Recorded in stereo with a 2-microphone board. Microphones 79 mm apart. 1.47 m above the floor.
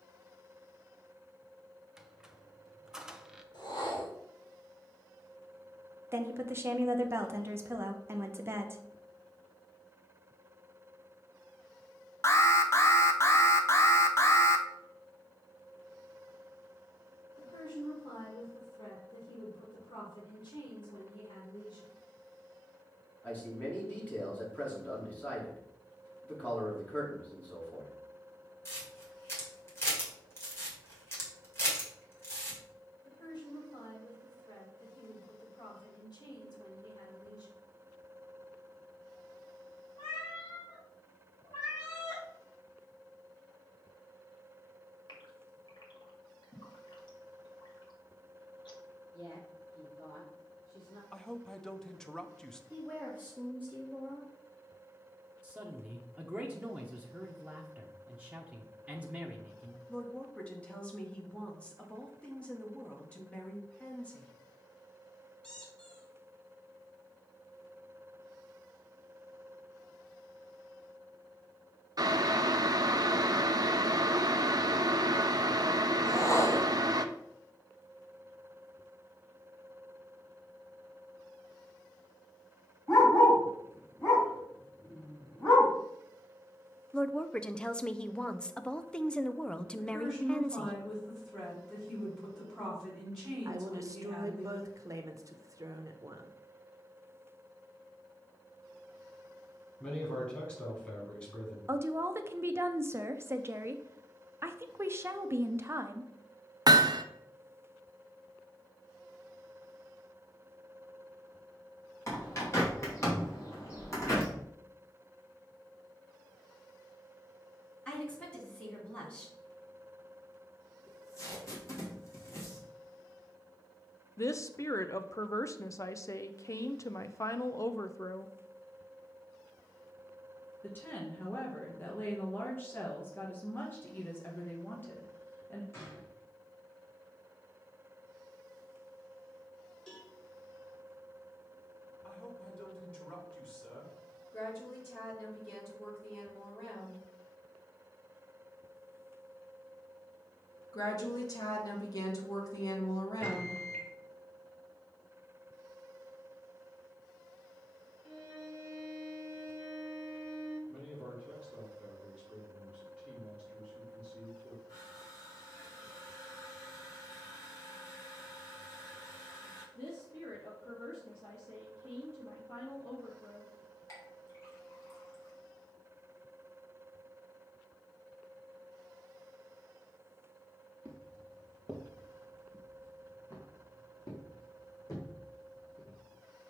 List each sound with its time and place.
2.0 s a squeak: 5° right (ahead or behind), 0.6 m
3.5 s a whoosh: 65° left (ahead or behind), 2 m
6.1 s a woman speaking: 30° right (ahead or behind), 0.9 m
12.2 s an alarm: 35° left (ahead or behind), 0.7 m
17.4 s a woman speaking: 75° left (ahead or behind), 2 m
23.2 s a man speaking: 20° left (ahead or behind), 2 m
28.6 s a camera shutter: 35° left (ahead or behind), 2.5 m
33.0 s a woman speaking: 60° left (ahead or behind), 3.5 m
40.0 s a cat meowing: 50° left (ahead or behind), 4 m
45.1 s a gasp: 75° left (ahead or behind), 1.9 m
49.1 s a woman speaking: 40° left (ahead or behind), 4 m
51.1 s a man speaking: 5° left (ahead or behind), 0.7 m
52.7 s a woman speaking: 20° left (ahead or behind), 1.7 m
55.4 s a man speaking: 10° right (ahead or behind), 0.9 m
59.9 s a woman speaking: 15° left (ahead or behind), 1.5 m
65.4 s a squeak: 15° left (ahead or behind), 3.5 m
72.0 s boiling: 55° right (ahead or behind), 0.5 m
76.0 s a whoosh: 40° left (ahead or behind), 0.9 m
82.9 s a dog barking: 40° left (ahead or behind), 3.5 m
86.9 s a woman speaking: 15° left (ahead or behind), 0.5 m
89.8 s a woman speaking: 25° left (ahead or behind), 3 m
93.5 s a woman speaking: 45° right (ahead or behind), 1.0 m
99.8 s a man speaking: 20° left (ahead or behind), 3.5 m
101.7 s a woman speaking: 35° right (ahead or behind), 0.7 m
106.7 s hammering: 55° right (ahead or behind), 0.5 m
112.1 s a bird: 40° left (ahead or behind), 2.5 m
117.8 s a woman speaking: 20° left (ahead or behind), 3.5 m
120.9 s tape being pulled: 40° left (ahead or behind), 2 m
124.2 s a woman speaking: 40° left (ahead or behind), 0.5 m
130.6 s a woman speaking: 25° left (ahead or behind), 1.5 m
135.7 s a gunshot: 35° left (ahead or behind), 3 m
139.9 s a cowbell: 10° left (ahead or behind), 2.5 m
142.0 s a man speaking: 20° left (ahead or behind), 3 m
144.3 s a woman speaking: 30° left (ahead or behind), 4 m
150.7 s a woman speaking: 50° left (ahead or behind), 1.8 m
153.2 s a microwave: 20° left (ahead or behind), 1.5 m
158.1 s a violin: 10° left (ahead or behind), 3 m
160.7 s a man speaking: 15° left (ahead or behind), 2 m
164.7 s crushing: 50° left (ahead or behind), 2.5 m
169.8 s a woman speaking: 40° left (ahead or behind), 3.5 m
173.9 s a clink: 40° left (ahead or behind), 3 m
180.8 s footsteps: 25° right (ahead or behind), 1.6 m; by 186.0 s 55° left (ahead or behind), 4.5 m